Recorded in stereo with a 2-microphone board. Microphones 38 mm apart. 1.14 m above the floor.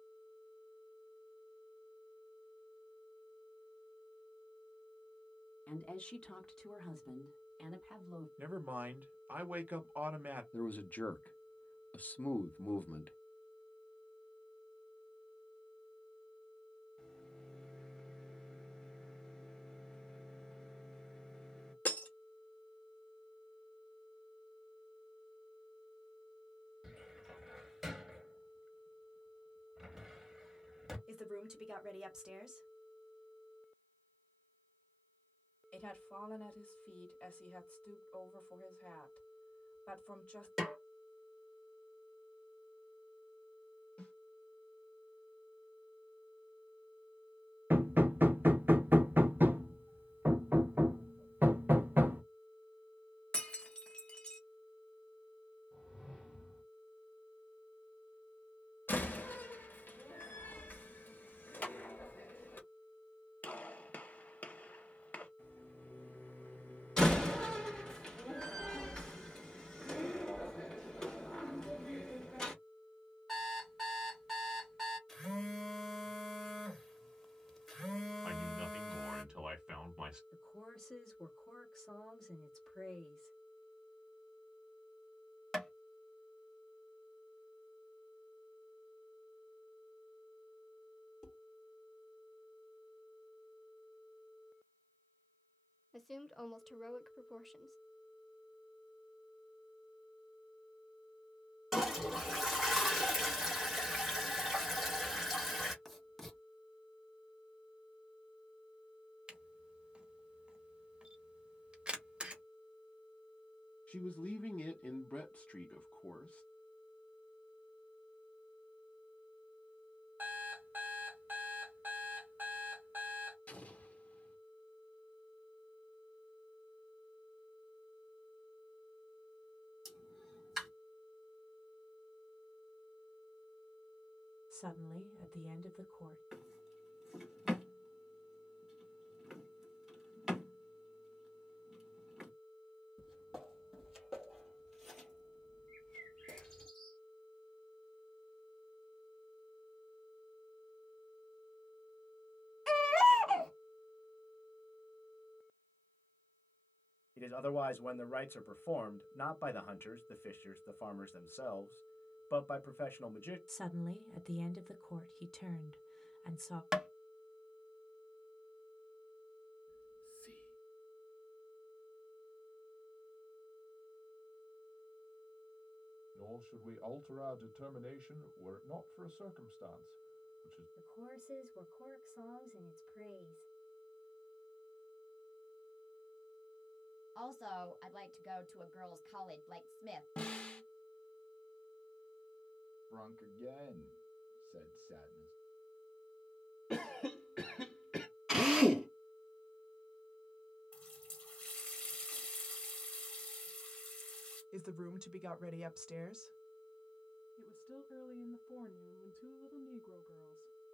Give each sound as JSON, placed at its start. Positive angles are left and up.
{"t": 5.7, "sound": "a woman speaking", "side_deg": 35, "distance_m": 0.8}
{"t": 8.4, "sound": "a man speaking", "side_deg": -55, "distance_m": 0.7}
{"t": 10.5, "sound": "a man speaking", "side_deg": 45, "distance_m": 0.5}
{"t": 17.0, "sound": "a microwave", "side_deg": 20, "distance_m": 0.7}
{"t": 21.9, "sound": "breaking glass", "side_deg": 45, "distance_m": 0.9}
{"t": 26.8, "sound": "a cupboard door", "side_deg": -5, "distance_m": 0.7}
{"t": 31.1, "sound": "a woman speaking", "side_deg": -20, "distance_m": 1.2}
{"t": 35.7, "sound": "a woman speaking", "side_deg": 30, "distance_m": 1.8}
{"t": 40.6, "sound": "a snare drum", "side_deg": 0, "distance_m": 1.5}
{"t": 44.0, "sound": "a snare drum", "side_deg": 20, "distance_m": 1.4}
{"t": 47.7, "sound": "hammering", "side_deg": -60, "distance_m": 0.5}
{"t": 53.3, "sound": "breaking glass", "side_deg": 20, "distance_m": 0.9}
{"t": 55.7, "sound": "a whoosh", "side_deg": -5, "distance_m": 1.2}
{"t": 58.9, "sound": "a door slam", "side_deg": 55, "distance_m": 0.9}
{"t": 61.6, "sound": "a clap", "side_deg": 40, "distance_m": 1.1}
{"t": 63.4, "sound": "a gunshot", "side_deg": 50, "distance_m": 0.7}
{"t": 65.4, "sound": "a microwave", "side_deg": 50, "distance_m": 1.1}
{"t": 67.0, "sound": "a door slam", "side_deg": 15, "distance_m": 1.4}
{"t": 73.3, "sound": "an alarm clock", "side_deg": -5, "distance_m": 1.3}
{"t": 75.1, "sound": "a phone buzzing", "side_deg": 5, "distance_m": 0.9}
{"t": 78.2, "sound": "a man speaking", "side_deg": -25, "distance_m": 1.3}
{"t": 80.3, "sound": "a woman speaking", "side_deg": 10, "distance_m": 1.6}
{"t": 85.5, "sound": "tapping", "side_deg": -5, "distance_m": 1.0}
{"t": 91.2, "sound": "dishes clattering", "side_deg": 10, "distance_m": 1.7}
{"t": 95.9, "sound": "a woman speaking", "side_deg": 5, "distance_m": 0.6}
{"t": 101.7, "sound": "a toilet flushing", "side_deg": 0, "distance_m": 1.5}
{"t": 105.8, "sound": "writing", "side_deg": 0, "distance_m": 0.9}
{"t": 109.3, "sound": "a camera shutter", "side_deg": -25, "distance_m": 0.8}
{"t": 113.9, "sound": "a man speaking", "side_deg": 30, "distance_m": 0.8}
{"t": 120.2, "sound": "an alarm clock", "side_deg": -55, "distance_m": 0.8}
{"t": 123.5, "sound": "an explosion", "side_deg": 40, "distance_m": 0.8}
{"t": 129.8, "sound": "a pop", "side_deg": -10, "distance_m": 1.6}
{"t": 134.5, "sound": "a woman speaking", "side_deg": -5, "distance_m": 1.5}
{"t": 136.3, "sound": "a drawer", "side_deg": -10, "distance_m": 1.6}
{"t": 143.0, "sound": "footsteps", "side_deg": -10, "distance_m": 2.0}
{"t": 145.7, "sound": "a bird", "side_deg": 10, "distance_m": 1.8}
{"t": 152.7, "sound": "a baby crying", "side_deg": 5, "distance_m": 1.3}
{"t": 157.2, "sound": "a man speaking", "side_deg": 80, "distance_m": 0.7}
{"t": 163.5, "sound": "a woman speaking", "side_deg": 10, "distance_m": 0.5}
{"t": 166.7, "sound": "tapping", "side_deg": -20, "distance_m": 0.6}
{"t": 169.7, "sound": "whispering", "side_deg": 35, "distance_m": 1.0}
{"t": 176.2, "sound": "a man speaking", "side_deg": -20, "distance_m": 0.6}
{"t": 180.8, "sound": "a woman speaking", "side_deg": -20, "distance_m": 1.1}
{"t": 187.2, "sound": "a woman speaking", "side_deg": -10, "distance_m": 0.6}
{"t": 190.2, "sound": "a snare drum", "side_deg": 35, "distance_m": 0.7}
{"t": 192.9, "sound": "a man speaking", "side_deg": -40, "distance_m": 0.7}
{"t": 196.7, "sound": "a cough", "side_deg": 5, "distance_m": 0.8}
{"t": 198.3, "sound": "a drill", "side_deg": -10, "distance_m": 1.8}
{"t": 200.7, "sound": "a running tap", "side_deg": 35, "distance_m": 0.8}
{"t": 204.5, "sound": "a woman speaking", "side_deg": -15, "distance_m": 0.5}
{"t": 207.4, "sound": "a woman speaking", "side_deg": 40, "distance_m": 1.6}